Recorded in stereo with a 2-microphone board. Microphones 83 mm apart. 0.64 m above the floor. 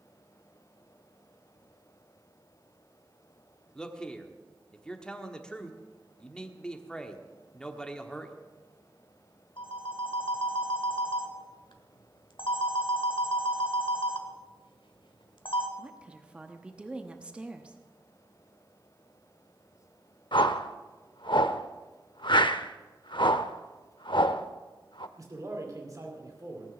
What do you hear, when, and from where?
3.8 s a man speaking: 10° left (ahead or behind), 1.3 m
9.6 s a phone ringing: 80° left, 1.2 m
15.8 s a woman speaking: 10° right (ahead or behind), 0.9 m
20.3 s a whoosh: 70° left (ahead or behind), 0.6 m
25.2 s a man speaking: 40° right (ahead or behind), 2.5 m